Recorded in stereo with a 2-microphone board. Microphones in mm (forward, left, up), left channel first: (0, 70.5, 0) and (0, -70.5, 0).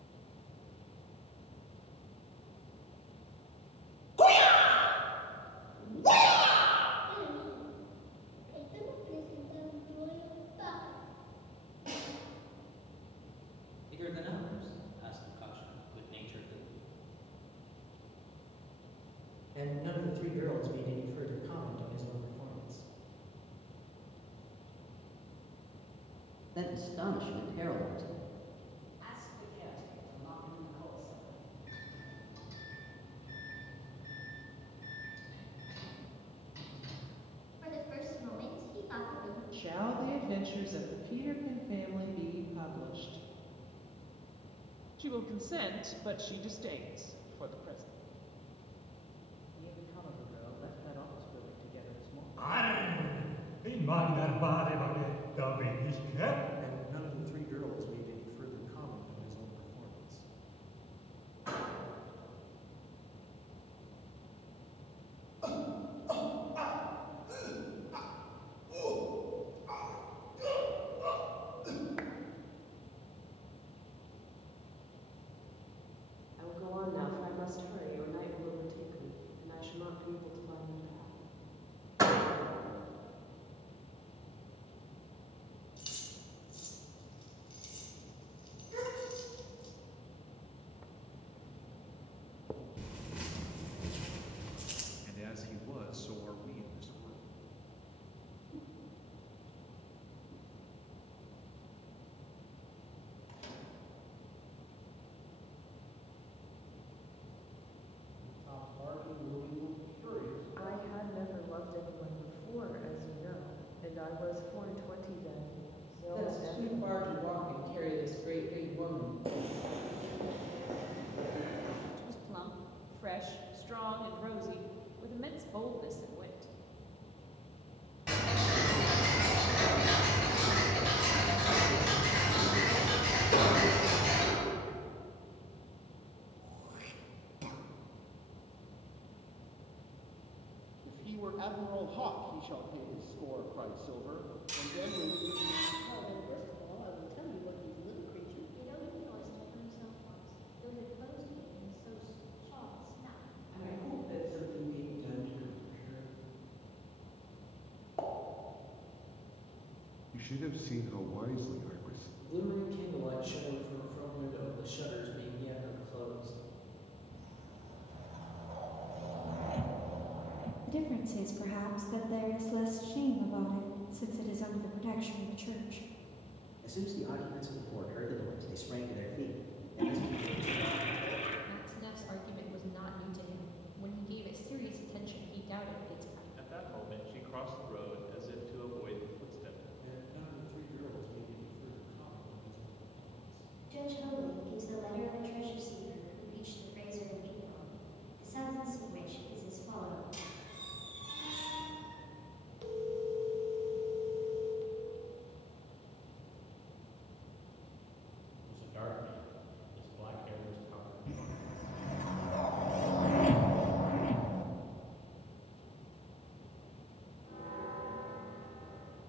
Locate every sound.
4.2 s a shout: 45° left (ahead or behind), 1.4 m
7.0 s a child speaking: 60° right (ahead or behind), 1.8 m
11.9 s a snare drum: 65° right (ahead or behind), 2.5 m
13.9 s a man speaking: 40° right (ahead or behind), 2.0 m
19.6 s a man speaking: 45° right (ahead or behind), 1.9 m
26.6 s a man speaking: 30° right (ahead or behind), 1.1 m
29.0 s a man speaking: 30° right (ahead or behind), 4 m
31.5 s a microwave: 20° right (ahead or behind), 1.7 m
37.6 s a woman speaking: 5° left (ahead or behind), 3.5 m
39.5 s a woman speaking: 35° right (ahead or behind), 0.9 m
45.0 s a woman speaking: 30° right (ahead or behind), 0.6 m
49.6 s a man speaking: 35° left (ahead or behind), 1.1 m
52.4 s singing: 25° left (ahead or behind), 1.0 m
56.6 s a man speaking: 25° right (ahead or behind), 1.1 m
61.5 s a door slam: 15° right (ahead or behind), 3.5 m
65.4 s a shout: 15° right (ahead or behind), 2.5 m
72.0 s a clap: 5° right (ahead or behind), 0.7 m
76.4 s a woman speaking: 30° right (ahead or behind), 1.7 m
82.0 s a door slam: 25° right (ahead or behind), 1.2 m
85.8 s keys jangling: 35° left (ahead or behind), 1.8 m
88.7 s a gasp: 45° right (ahead or behind), 3 m
90.8 s writing: 5° right (ahead or behind), 0.6 m
92.8 s tearing paper: 10° right (ahead or behind), 1.8 m
95.0 s a man speaking: 5° left (ahead or behind), 0.9 m
98.5 s a whoosh: 15° left (ahead or behind), 1.9 m
103.3 s a microwave: 50° left (ahead or behind), 1.9 m
108.2 s a man speaking: 25° right (ahead or behind), 3.5 m
110.6 s a woman speaking: 20° left (ahead or behind), 1.0 m
116.1 s a woman speaking: 25° right (ahead or behind), 3 m
119.2 s footsteps: 40° right (ahead or behind), 0.9 m; by 121.9 s 55° right (ahead or behind), 2.5 m
122.0 s a woman speaking: 25° right (ahead or behind), 0.9 m
128.1 s ticking: 5° right (ahead or behind), 3.5 m
133.3 s a door slam: 70° left (ahead or behind), 1.4 m
136.4 s throat clearing: 60° right (ahead or behind), 0.7 m
140.8 s a man speaking: 40° right (ahead or behind), 0.8 m
144.5 s a squeak: 55° right (ahead or behind), 1.0 m
145.8 s a woman speaking: 55° left (ahead or behind), 0.9 m
148.6 s a woman speaking: 25° left (ahead or behind), 2.0 m
153.5 s a woman speaking: 30° right (ahead or behind), 3.5 m
158.0 s a pop: 20° left (ahead or behind), 1.3 m
160.1 s a man speaking: 10° left (ahead or behind), 0.8 m
162.2 s a man speaking: 30° left (ahead or behind), 1.5 m
167.1 s a whoosh: 50° right (ahead or behind), 0.7 m
170.7 s a woman speaking: 40° left (ahead or behind), 0.8 m
176.6 s a man speaking: 20° left (ahead or behind), 1.6 m
179.8 s a toilet flushing: 55° left (ahead or behind), 0.8 m
181.5 s a woman speaking: 30° left (ahead or behind), 1.1 m
186.4 s a man speaking: centre (ahead or behind), 1.4 m
189.8 s a man speaking: 45° right (ahead or behind), 1.2 m
193.7 s a woman speaking: 65° right (ahead or behind), 3.5 m
200.1 s a squeak: 65° left (ahead or behind), 1.4 m
202.6 s a phone ringing: 50° right (ahead or behind), 0.9 m
208.4 s a man speaking: 60° right (ahead or behind), 2.5 m
211.1 s a whoosh: 60° left (ahead or behind), 0.6 m
217.2 s a bell: 75° left (ahead or behind), 1.5 m